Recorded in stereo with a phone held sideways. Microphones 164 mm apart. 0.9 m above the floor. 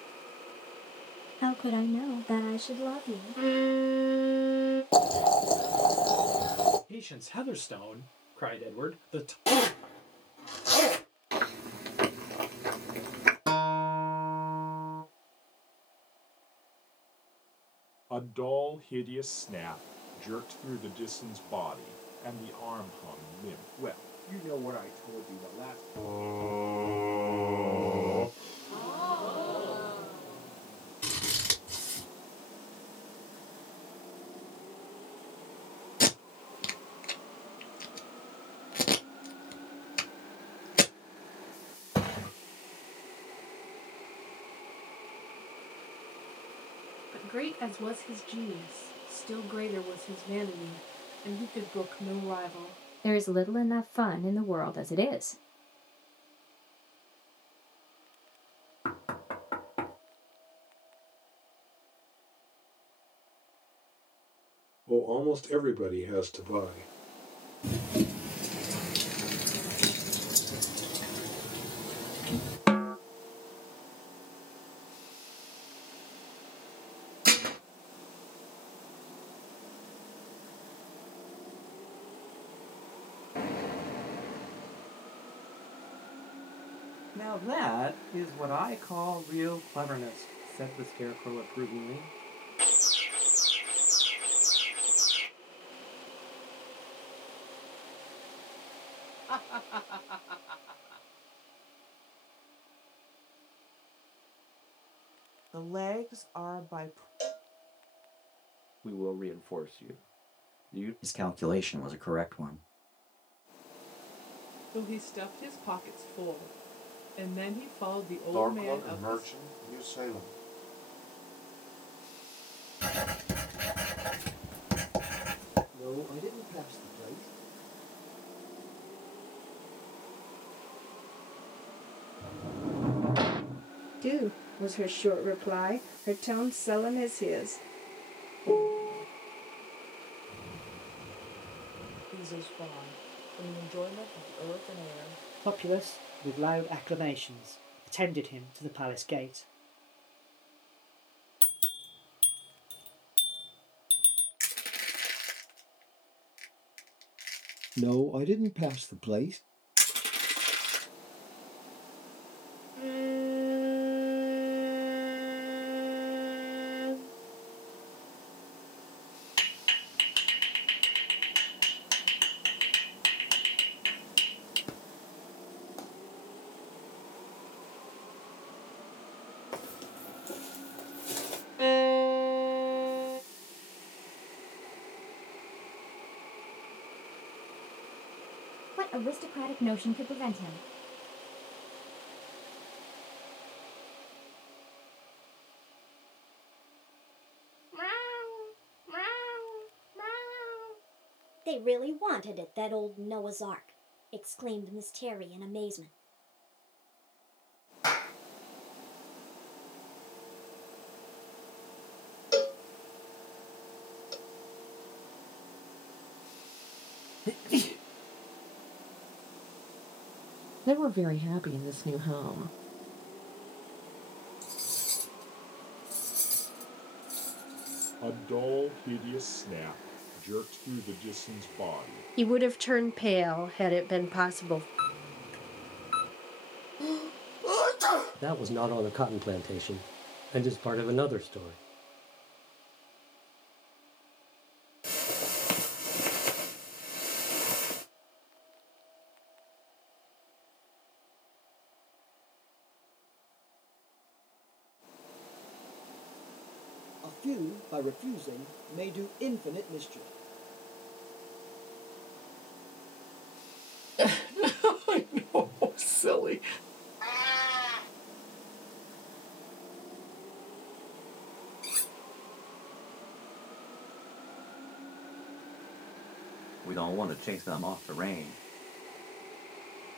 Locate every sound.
1.4 s a woman speaking: 45° left (ahead or behind), 0.5 m; by 3.4 s 5° right (ahead or behind), 1.3 m
3.4 s a violin: 35° right (ahead or behind), 2 m
4.9 s boiling: 30° left (ahead or behind), 0.6 m
6.9 s a man speaking: 45° left (ahead or behind), 1.2 m
9.5 s a zipper: 40° left (ahead or behind), 1.1 m
11.3 s chewing: 80° right, 0.8 m
13.5 s a guitar: 25° right (ahead or behind), 0.8 m
18.1 s a man speaking: 5° left (ahead or behind), 0.9 m
23.8 s a man speaking: 20° left (ahead or behind), 1.2 m
25.9 s singing: 15° left (ahead or behind), 1.3 m
28.4 s a gasp: 35° left (ahead or behind), 0.7 m
31.0 s scissors: 10° left (ahead or behind), 1.7 m
36.0 s tape being pulled: 60° left (ahead or behind), 0.5 m
42.0 s a thud: 25° left (ahead or behind), 1.8 m
47.1 s a woman speaking: 10° left (ahead or behind), 1.3 m
53.0 s a woman speaking: 20° left (ahead or behind), 0.9 m
58.9 s knocking: 30° left (ahead or behind), 1.1 m
64.9 s a man speaking: 45° right (ahead or behind), 1.6 m
67.6 s running footsteps: 15° right (ahead or behind), 1.3 m; by 72.6 s 30° left (ahead or behind), 1.8 m
72.7 s a snare drum: 5° left (ahead or behind), 0.5 m
77.2 s dishes clattering: 65° right (ahead or behind), 0.6 m
83.3 s an explosion: 70° left (ahead or behind), 0.7 m
87.2 s a man speaking: 15° right (ahead or behind), 1.1 m
92.6 s an alarm: 45° left (ahead or behind), 0.8 m
99.3 s laughter: 20° left (ahead or behind), 1.9 m
105.5 s a woman speaking: 20° right (ahead or behind), 0.7 m
107.2 s a cowbell: 50° left (ahead or behind), 1.1 m
108.8 s a man speaking: 10° left (ahead or behind), 0.9 m
111.0 s a man speaking: centre (ahead or behind), 0.9 m
114.7 s a woman speaking: 45° left (ahead or behind), 1.3 m
118.3 s a man speaking: 30° left (ahead or behind), 1.7 m
122.8 s writing: 10° right (ahead or behind), 1.8 m
125.7 s a man speaking: 20° right (ahead or behind), 1.4 m
132.2 s a sliding door: 25° right (ahead or behind), 0.5 m
134.0 s a woman speaking: 50° right (ahead or behind), 1.2 m
138.5 s a piano: 10° left (ahead or behind), 1.0 m
140.3 s a camera shutter: 30° right (ahead or behind), 1.1 m
142.1 s a woman speaking: 15° left (ahead or behind), 1.7 m
145.4 s a man speaking: 45° right (ahead or behind), 0.8 m
151.4 s a bell: 35° left (ahead or behind), 0.6 m
154.4 s crushing: 65° left (ahead or behind), 0.7 m
157.8 s a man speaking: 45° right (ahead or behind), 0.5 m
159.8 s crushing: 35° right (ahead or behind), 2 m
162.8 s a violin: 50° right (ahead or behind), 0.6 m
169.4 s a clap: 25° left (ahead or behind), 2.0 m
174.7 s an explosion: 20° left (ahead or behind), 0.5 m
179.5 s footsteps: 20° left (ahead or behind), 1.0 m; by 181.4 s 40° left (ahead or behind), 1.9 m
181.6 s a violin: 15° right (ahead or behind), 0.8 m
188.8 s a woman speaking: 15° left (ahead or behind), 0.8 m
197.7 s a cat meowing: 20° left (ahead or behind), 0.7 m
201.5 s a woman speaking: 40° right (ahead or behind), 0.9 m
207.8 s a clap: 25° left (ahead or behind), 1.5 m
212.3 s a cowbell: 25° left (ahead or behind), 1.5 m
217.3 s a sneeze: 65° left (ahead or behind), 0.6 m
220.7 s a woman speaking: 30° right (ahead or behind), 0.5 m
224.4 s cutlery clinking: 85° left, 1.1 m
228.0 s a man speaking: 40° right (ahead or behind), 0.7 m
232.2 s a woman speaking: centre (ahead or behind), 0.5 m
234.8 s a camera shutter: 75° right (ahead or behind), 1.0 m
236.8 s a sneeze: 25° left (ahead or behind), 0.7 m
238.2 s a man speaking: 20° right (ahead or behind), 0.6 m
244.8 s a whoosh: 60° left (ahead or behind), 1.1 m
257.0 s a man speaking: 40° right (ahead or behind), 0.7 m
264.0 s a giggle: 30° right (ahead or behind), 1.7 m
267.0 s a cat meowing: 25° left (ahead or behind), 0.7 m
271.6 s cutlery clinking: 75° left (ahead or behind), 0.7 m
276.6 s a man speaking: 20° left (ahead or behind), 0.9 m